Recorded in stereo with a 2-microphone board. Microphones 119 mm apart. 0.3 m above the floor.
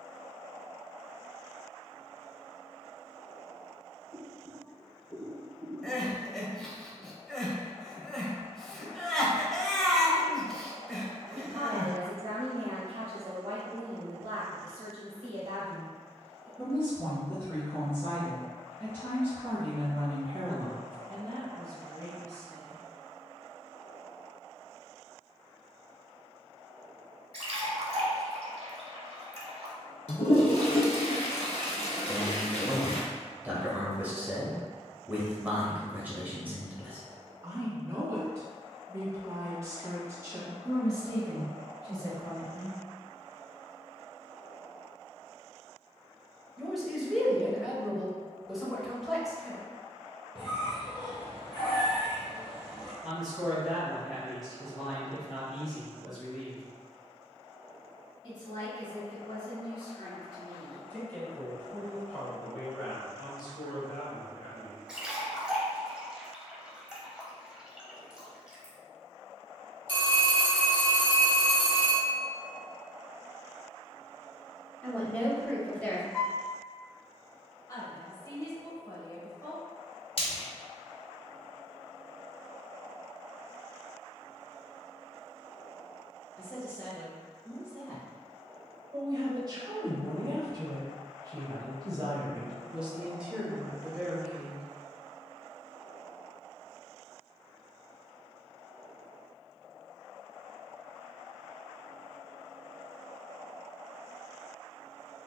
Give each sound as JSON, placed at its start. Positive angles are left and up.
{"t": 4.1, "sound": "boiling", "side_deg": 25, "distance_m": 1.0}
{"t": 5.8, "sound": "crying", "side_deg": 0, "distance_m": 0.6}
{"t": 11.3, "sound": "a woman speaking", "side_deg": -40, "distance_m": 1.1}
{"t": 16.6, "sound": "a woman speaking", "side_deg": 15, "distance_m": 1.4}
{"t": 21.1, "sound": "a woman speaking", "side_deg": -30, "distance_m": 1.5}
{"t": 27.3, "sound": "a splash", "side_deg": -55, "distance_m": 0.7}
{"t": 30.1, "sound": "a toilet flushing", "side_deg": 65, "distance_m": 0.9}
{"t": 32.1, "sound": "a man speaking", "side_deg": -15, "distance_m": 1.1}
{"t": 37.4, "sound": "a woman speaking", "side_deg": -25, "distance_m": 1.3}
{"t": 40.6, "sound": "a woman speaking", "side_deg": 30, "distance_m": 1.7}
{"t": 46.6, "sound": "a man speaking", "side_deg": 0, "distance_m": 1.0}
{"t": 50.4, "sound": "a squeak", "side_deg": 40, "distance_m": 1.5}
{"t": 53.0, "sound": "a man speaking", "side_deg": -5, "distance_m": 1.5}
{"t": 58.2, "sound": "a woman speaking", "side_deg": 45, "distance_m": 1.6}
{"t": 60.9, "sound": "a man speaking", "side_deg": 15, "distance_m": 1.7}
{"t": 63.2, "sound": "a man speaking", "side_deg": 40, "distance_m": 1.2}
{"t": 64.9, "sound": "a splash", "side_deg": -5, "distance_m": 0.7}
{"t": 69.9, "sound": "a phone ringing", "side_deg": 45, "distance_m": 1.3}
{"t": 74.8, "sound": "a woman speaking", "side_deg": 10, "distance_m": 1.1}
{"t": 76.1, "sound": "a piano", "side_deg": 5, "distance_m": 1.3}
{"t": 77.7, "sound": "a woman speaking", "side_deg": 30, "distance_m": 1.0}
{"t": 80.2, "sound": "frying", "side_deg": 50, "distance_m": 0.6}
{"t": 86.4, "sound": "a woman speaking", "side_deg": 25, "distance_m": 1.3}
{"t": 88.9, "sound": "a woman speaking", "side_deg": -35, "distance_m": 1.2}
{"t": 92.6, "sound": "a woman speaking", "side_deg": -10, "distance_m": 1.0}